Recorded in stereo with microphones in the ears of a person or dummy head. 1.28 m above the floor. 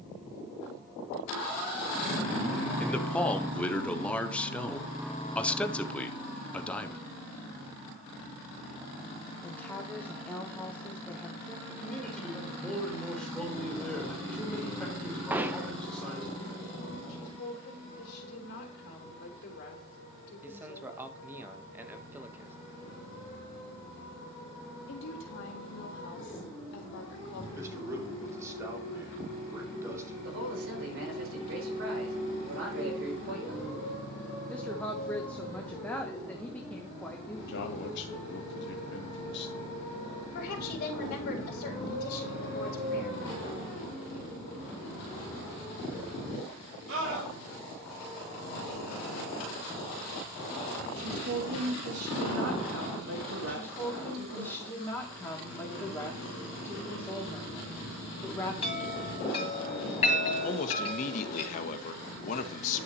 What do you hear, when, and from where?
2.8 s a man speaking: 5° left (ahead or behind), 0.7 m
9.4 s a woman speaking: 15° left (ahead or behind), 0.8 m
11.7 s a man speaking: centre (ahead or behind), 4 m
15.3 s hammering: 5° right (ahead or behind), 0.5 m
17.1 s a woman speaking: 60° left (ahead or behind), 3.5 m
20.4 s a man speaking: 15° right (ahead or behind), 0.9 m
24.9 s a woman speaking: 70° left (ahead or behind), 1.8 m
27.5 s a man speaking: 20° right (ahead or behind), 2.5 m
30.2 s a man speaking: 75° right (ahead or behind), 5 m
34.5 s a woman speaking: 5° left (ahead or behind), 1.0 m
37.5 s a man speaking: 55° left (ahead or behind), 1.0 m
40.3 s a woman speaking: 55° left (ahead or behind), 3.5 m
46.9 s a scream: 75° right (ahead or behind), 5.5 m
51.0 s a woman speaking: 80° right, 3 m
53.5 s a woman speaking: 15° left (ahead or behind), 2 m
58.6 s a chime: 40° left (ahead or behind), 2 m
60.4 s a man speaking: 40° left (ahead or behind), 1.1 m